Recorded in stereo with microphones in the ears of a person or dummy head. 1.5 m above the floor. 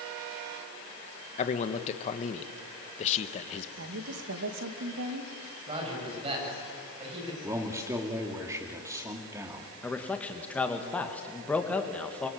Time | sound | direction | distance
1.4 | a man speaking | 35° left (ahead or behind) | 1.3 m
3.8 | a woman speaking | 65° right (ahead or behind) | 2.5 m
5.7 | a man speaking | 35° right (ahead or behind) | 8.5 m
7.4 | a man speaking | 15° right (ahead or behind) | 2.5 m
9.8 | a man speaking | 10° left (ahead or behind) | 2 m